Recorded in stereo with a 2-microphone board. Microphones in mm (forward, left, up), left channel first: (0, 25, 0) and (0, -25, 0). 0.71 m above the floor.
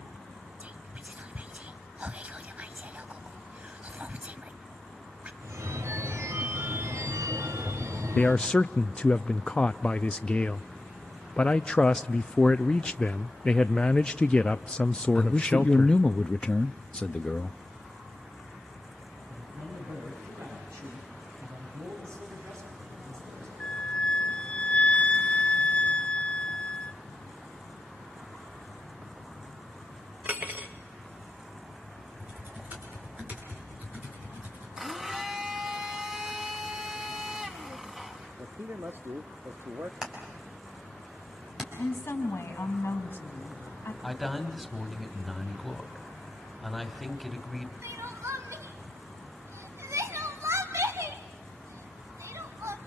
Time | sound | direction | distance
0.6 | whispering | 25° right (ahead or behind) | 1.0 m
5.4 | a phone ringing | 70° right (ahead or behind) | 1.6 m
8.2 | a man speaking | 20° left (ahead or behind) | 0.5 m
15.2 | a man speaking | 25° left (ahead or behind) | 0.5 m
19.3 | a man speaking | 80° right | 6.5 m
23.6 | a flute | 20° left (ahead or behind) | 0.6 m
30.2 | cutlery clinking | 35° right (ahead or behind) | 2 m
32.2 | typing on a keyboard | 35° right (ahead or behind) | 5 m
34.8 | a blender | 15° right (ahead or behind) | 1.6 m
38.4 | a man speaking | 55° right (ahead or behind) | 1.0 m
40.0 | hammering | 10° right (ahead or behind) | 5.5 m
41.8 | a woman speaking | 50° left (ahead or behind) | 5 m
44.0 | a man speaking | centre (ahead or behind) | 2 m
47.8 | crying | 75° right (ahead or behind) | 1.8 m